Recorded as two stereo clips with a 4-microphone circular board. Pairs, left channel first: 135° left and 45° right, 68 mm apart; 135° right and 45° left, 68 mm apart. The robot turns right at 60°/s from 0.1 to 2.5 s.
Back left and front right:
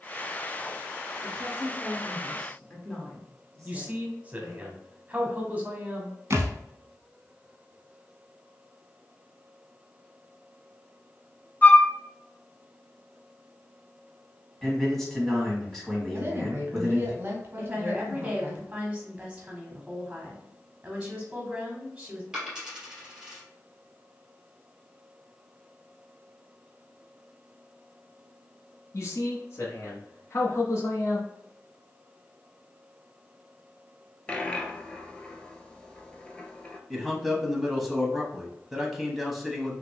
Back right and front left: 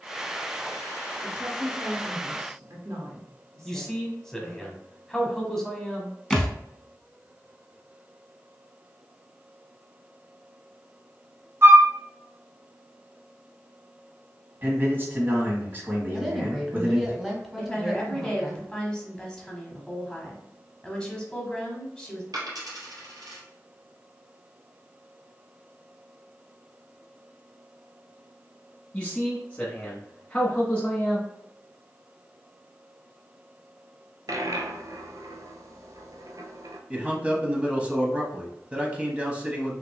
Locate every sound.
1.2 s a woman speaking: 25° right, 1.9 m; by 4.7 s 50° left, 1.9 m
3.6 s a man speaking: 60° right, 1.2 m
6.3 s a thud: 50° right, 0.8 m
11.6 s a flute: 80° left, 0.7 m
14.6 s a man speaking: 55° left, 1.9 m
16.1 s a woman speaking: 40° right, 1.4 m
17.6 s a woman speaking: 75° right, 1.1 m
22.3 s a dropped coin: 35° left, 2 m
28.9 s a man speaking: 160° left, 1.7 m
34.3 s a dropped coin: 65° left, 0.7 m
36.9 s a man speaking: 35° left, 1.0 m